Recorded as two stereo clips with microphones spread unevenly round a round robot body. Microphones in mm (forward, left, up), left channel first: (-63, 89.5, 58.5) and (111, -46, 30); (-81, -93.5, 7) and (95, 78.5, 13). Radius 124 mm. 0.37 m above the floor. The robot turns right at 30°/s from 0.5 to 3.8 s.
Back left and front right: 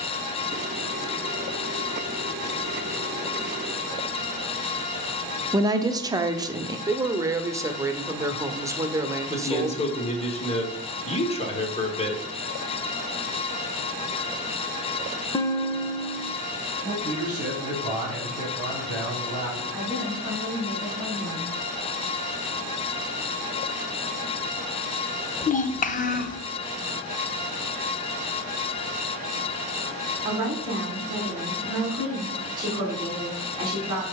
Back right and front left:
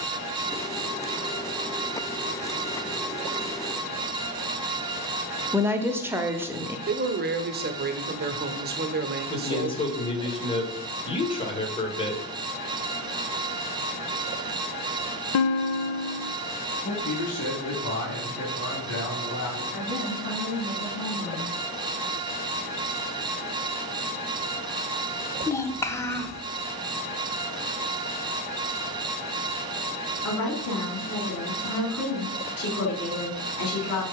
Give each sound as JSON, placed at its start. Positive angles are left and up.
{"t": 5.5, "sound": "a woman speaking", "azimuth_deg": -25, "distance_m": 0.8}
{"t": 6.9, "sound": "a man speaking", "azimuth_deg": 20, "distance_m": 1.0}
{"t": 9.3, "sound": "a man speaking", "azimuth_deg": -175, "distance_m": 1.5}
{"t": 15.3, "sound": "a guitar", "azimuth_deg": -140, "distance_m": 0.6}
{"t": 16.8, "sound": "a man speaking", "azimuth_deg": -110, "distance_m": 4.5}
{"t": 19.7, "sound": "a woman speaking", "azimuth_deg": -120, "distance_m": 4.5}
{"t": 25.4, "sound": "a child speaking", "azimuth_deg": 160, "distance_m": 0.7}
{"t": 30.2, "sound": "a woman speaking", "azimuth_deg": -110, "distance_m": 3.0}